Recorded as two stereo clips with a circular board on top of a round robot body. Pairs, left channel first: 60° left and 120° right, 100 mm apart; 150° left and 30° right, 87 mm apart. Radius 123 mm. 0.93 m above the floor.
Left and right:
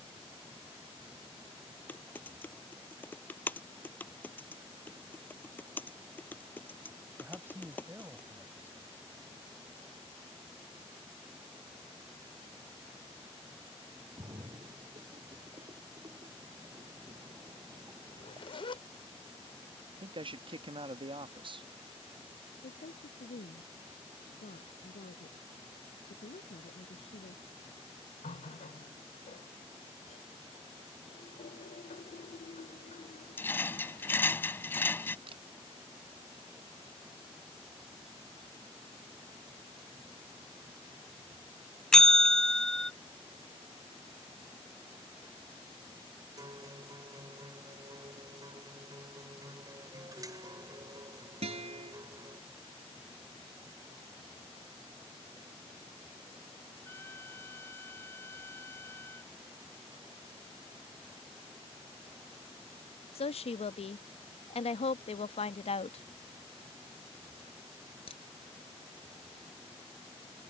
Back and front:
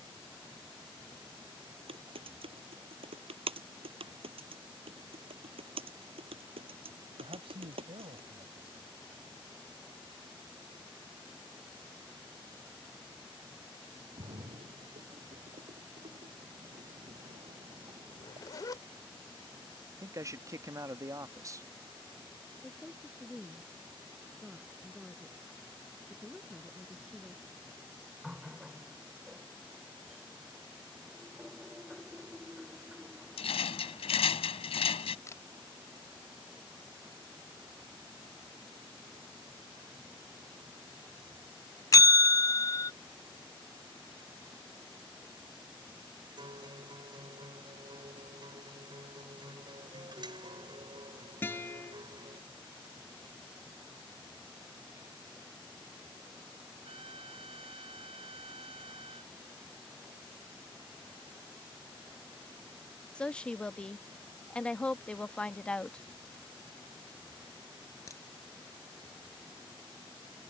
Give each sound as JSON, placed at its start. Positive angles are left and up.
{"t": 1.9, "sound": "typing on a keyboard", "azimuth_deg": -15}
{"t": 7.2, "sound": "a man speaking", "azimuth_deg": -50}
{"t": 14.2, "sound": "a splash", "azimuth_deg": -60}
{"t": 18.1, "sound": "a zipper", "azimuth_deg": 100}
{"t": 20.0, "sound": "a man speaking", "azimuth_deg": -85}
{"t": 22.6, "sound": "a woman speaking", "azimuth_deg": 60}
{"t": 28.2, "sound": "a running tap", "azimuth_deg": 55}
{"t": 33.4, "sound": "a rattle", "azimuth_deg": 130}
{"t": 35.3, "sound": "a camera shutter", "azimuth_deg": -150}
{"t": 41.9, "sound": "a bell", "azimuth_deg": 140}
{"t": 46.4, "sound": "a guitar", "azimuth_deg": -65}
{"t": 51.4, "sound": "a guitar", "azimuth_deg": -145}
{"t": 56.9, "sound": "a trumpet", "azimuth_deg": -10}
{"t": 63.1, "sound": "a woman speaking", "azimuth_deg": 70}
{"t": 68.1, "sound": "a crack", "azimuth_deg": 90}